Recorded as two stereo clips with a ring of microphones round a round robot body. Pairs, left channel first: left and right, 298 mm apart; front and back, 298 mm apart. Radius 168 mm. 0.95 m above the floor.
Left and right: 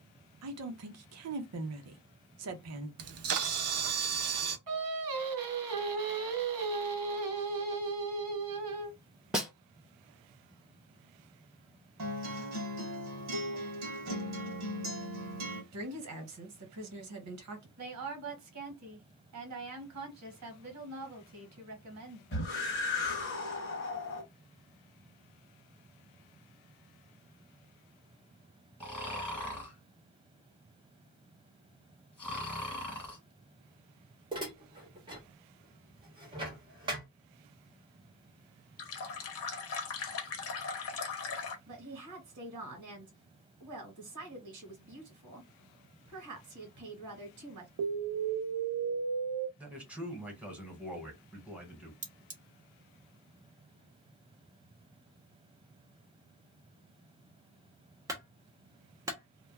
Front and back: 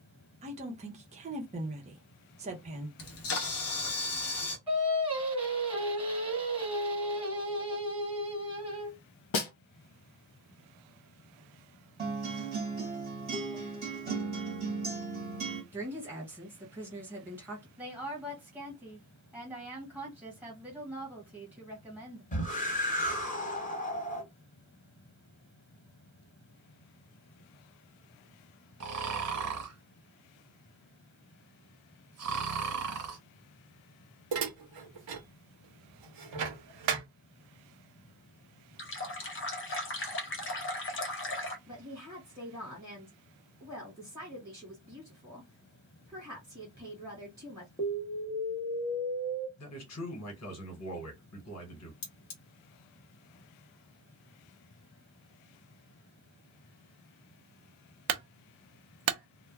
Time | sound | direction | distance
0.4 | a woman speaking | 115° right | 0.7 m
3.0 | a camera shutter | 50° right | 0.7 m
4.7 | singing | 95° right | 1.4 m
9.3 | a snare drum | 5° right | 1.1 m
12.0 | a guitar | 110° right | 1.0 m
15.7 | a woman speaking | 100° right | 1.4 m
17.8 | a woman speaking | 95° right | 1.4 m
22.3 | a whoosh | 55° left | 1.1 m
28.8 | snoring | 175° left | 1.5 m
34.3 | dishes clattering | 165° right | 0.8 m
38.8 | a running tap | 50° left | 0.8 m
41.7 | a woman speaking | 100° right | 1.3 m
47.8 | an explosion | 75° right | 0.6 m
49.6 | a man speaking | 5° right | 1.4 m
52.0 | cutlery clinking | 25° right | 0.9 m
58.1 | a clunk | 170° right | 0.6 m